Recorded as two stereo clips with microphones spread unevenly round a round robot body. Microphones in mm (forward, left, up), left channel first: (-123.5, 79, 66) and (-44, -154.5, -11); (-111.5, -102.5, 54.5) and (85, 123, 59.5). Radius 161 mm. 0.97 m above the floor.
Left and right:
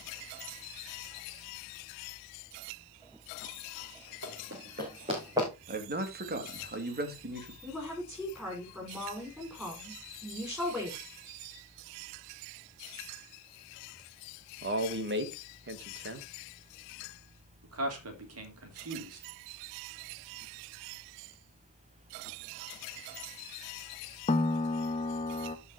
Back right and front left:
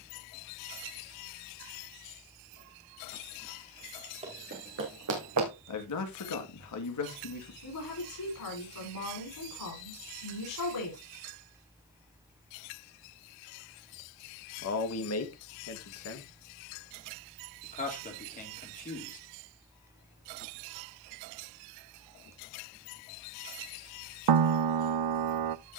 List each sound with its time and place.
4.2 s running footsteps: 20° right, 2 m; by 5.5 s 15° left, 3 m
5.7 s a man speaking: 110° right, 2 m
7.6 s a woman speaking: 155° right, 5 m
14.6 s a man speaking: 95° right, 1.8 m
17.6 s a man speaking: 65° right, 3 m
24.3 s a piano: 35° left, 0.7 m